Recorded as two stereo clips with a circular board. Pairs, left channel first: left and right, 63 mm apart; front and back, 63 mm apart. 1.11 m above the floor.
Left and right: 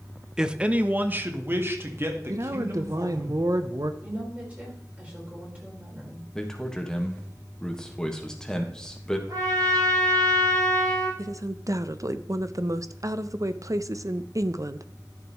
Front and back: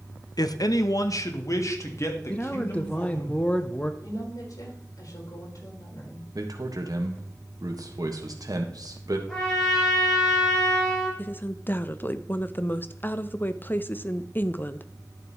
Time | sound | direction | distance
0.4 | a man speaking | 10° right | 0.6 m
2.3 | a man speaking | 65° right | 0.8 m
4.0 | a woman speaking | 25° right | 4.5 m
6.3 | a man speaking | 170° left | 1.5 m
9.3 | a trumpet | 75° right | 5 m
11.2 | a woman speaking | 60° right | 0.6 m